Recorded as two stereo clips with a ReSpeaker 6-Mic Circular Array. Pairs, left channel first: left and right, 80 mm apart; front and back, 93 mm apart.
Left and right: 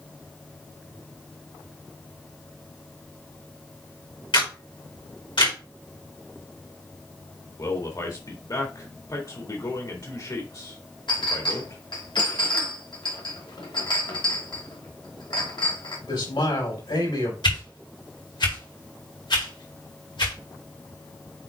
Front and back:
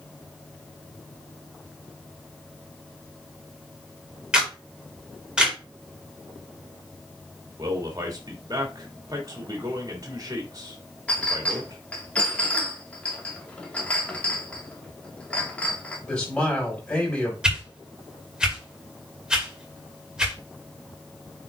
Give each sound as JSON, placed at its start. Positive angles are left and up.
{"t": 4.3, "sound": "a camera shutter", "azimuth_deg": 100, "distance_m": 3.0}
{"t": 7.6, "sound": "a man speaking", "azimuth_deg": 135, "distance_m": 2.5}
{"t": 11.1, "sound": "a clink", "azimuth_deg": 75, "distance_m": 1.7}
{"t": 16.1, "sound": "a man speaking", "azimuth_deg": 80, "distance_m": 5.5}
{"t": 17.4, "sound": "a whoosh", "azimuth_deg": 100, "distance_m": 2.0}